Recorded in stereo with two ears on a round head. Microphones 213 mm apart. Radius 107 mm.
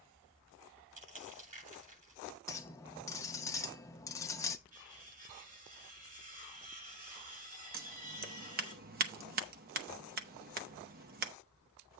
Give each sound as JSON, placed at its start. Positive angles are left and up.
{"t": 1.0, "sound": "crushing", "side_deg": -35, "distance_m": 6.5}
{"t": 2.5, "sound": "a clink", "side_deg": 15, "distance_m": 0.7}
{"t": 4.7, "sound": "cutlery clinking", "side_deg": -35, "distance_m": 5.0}
{"t": 7.7, "sound": "scissors", "side_deg": -40, "distance_m": 0.8}